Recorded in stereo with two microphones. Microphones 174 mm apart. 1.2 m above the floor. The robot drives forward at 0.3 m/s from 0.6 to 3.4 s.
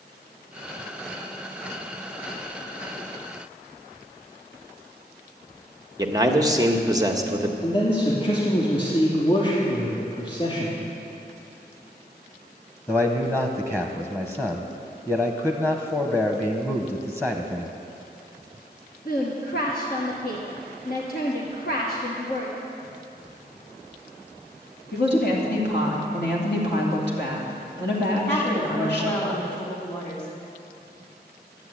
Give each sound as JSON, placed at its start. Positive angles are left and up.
{"t": 6.0, "sound": "a man speaking", "side_deg": -20, "distance_m": 1.2}
{"t": 7.6, "sound": "a man speaking", "side_deg": 30, "distance_m": 3.0}
{"t": 12.9, "sound": "a man speaking", "side_deg": 15, "distance_m": 0.9}
{"t": 19.1, "sound": "a woman speaking", "side_deg": 55, "distance_m": 1.3}
{"t": 24.9, "sound": "a woman speaking", "side_deg": 75, "distance_m": 2.5}
{"t": 28.3, "sound": "a woman speaking", "side_deg": 40, "distance_m": 2.5}